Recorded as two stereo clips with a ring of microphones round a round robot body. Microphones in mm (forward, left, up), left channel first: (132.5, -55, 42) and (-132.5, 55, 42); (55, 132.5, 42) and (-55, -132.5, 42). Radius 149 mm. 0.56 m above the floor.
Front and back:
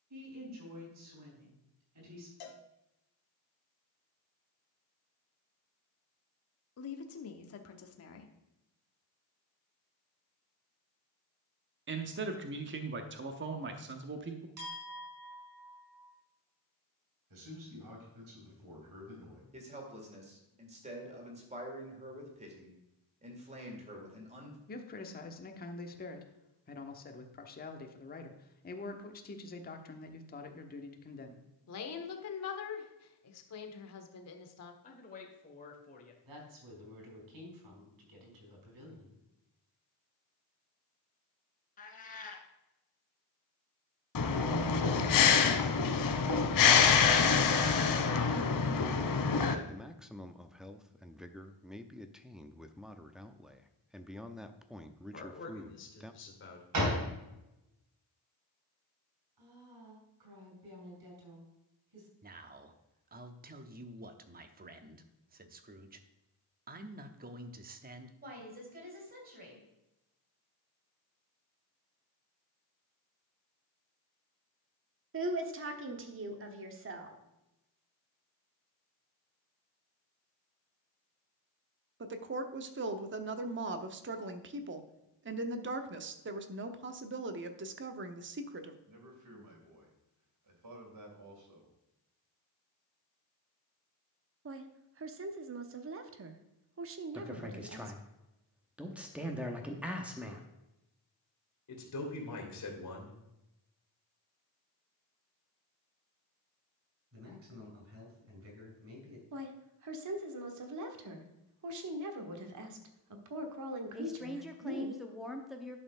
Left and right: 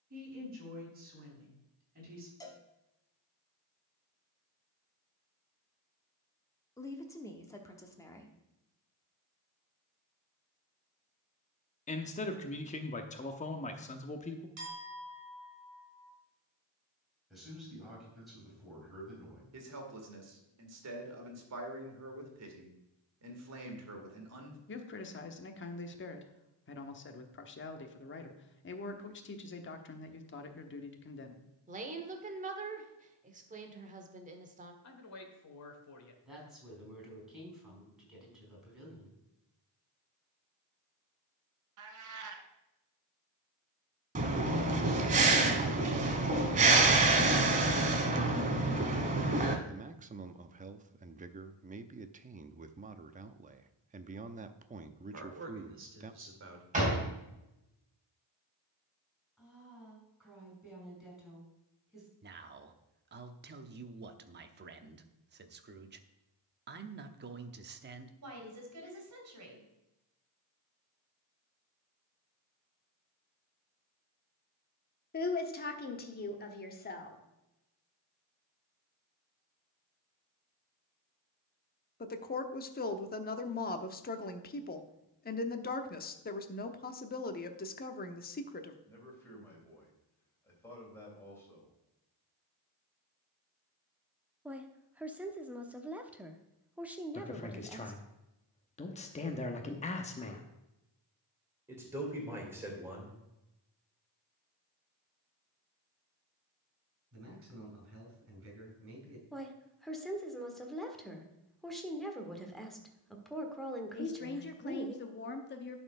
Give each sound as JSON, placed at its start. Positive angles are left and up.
{"t": 0.1, "sound": "a woman speaking", "azimuth_deg": -170, "distance_m": 5.0}
{"t": 2.4, "sound": "a cowbell", "azimuth_deg": -10, "distance_m": 1.1}
{"t": 6.8, "sound": "a woman speaking", "azimuth_deg": -10, "distance_m": 0.9}
{"t": 11.9, "sound": "a man speaking", "azimuth_deg": 125, "distance_m": 0.8}
{"t": 14.6, "sound": "a clink", "azimuth_deg": -160, "distance_m": 4.5}
{"t": 17.3, "sound": "a man speaking", "azimuth_deg": 160, "distance_m": 4.0}
{"t": 19.5, "sound": "a man speaking", "azimuth_deg": -135, "distance_m": 2.0}
{"t": 24.7, "sound": "a man speaking", "azimuth_deg": 30, "distance_m": 1.1}
{"t": 31.7, "sound": "a woman speaking", "azimuth_deg": -50, "distance_m": 1.3}
{"t": 34.8, "sound": "a man speaking", "azimuth_deg": 40, "distance_m": 1.8}
{"t": 36.2, "sound": "a woman speaking", "azimuth_deg": 160, "distance_m": 4.5}
{"t": 41.8, "sound": "a cat meowing", "azimuth_deg": -85, "distance_m": 1.2}
{"t": 44.1, "sound": "breathing", "azimuth_deg": -50, "distance_m": 0.9}
{"t": 49.7, "sound": "a man speaking", "azimuth_deg": -115, "distance_m": 0.6}
{"t": 55.1, "sound": "a man speaking", "azimuth_deg": -70, "distance_m": 1.8}
{"t": 56.7, "sound": "a door slam", "azimuth_deg": -175, "distance_m": 3.5}
{"t": 59.4, "sound": "a woman speaking", "azimuth_deg": 160, "distance_m": 5.0}
{"t": 62.2, "sound": "a man speaking", "azimuth_deg": -155, "distance_m": 0.9}
{"t": 68.2, "sound": "a woman speaking", "azimuth_deg": -145, "distance_m": 3.0}
{"t": 75.1, "sound": "a woman speaking", "azimuth_deg": 120, "distance_m": 1.3}
{"t": 82.0, "sound": "a woman speaking", "azimuth_deg": 120, "distance_m": 0.9}
{"t": 88.9, "sound": "a man speaking", "azimuth_deg": 150, "distance_m": 3.0}
{"t": 94.5, "sound": "a woman speaking", "azimuth_deg": 165, "distance_m": 0.8}
{"t": 97.1, "sound": "a man speaking", "azimuth_deg": 80, "distance_m": 0.9}
{"t": 101.7, "sound": "a man speaking", "azimuth_deg": -30, "distance_m": 2.5}
{"t": 107.1, "sound": "a man speaking", "azimuth_deg": -160, "distance_m": 4.5}
{"t": 109.3, "sound": "a woman speaking", "azimuth_deg": 155, "distance_m": 1.4}
{"t": 114.0, "sound": "a woman speaking", "azimuth_deg": 70, "distance_m": 0.8}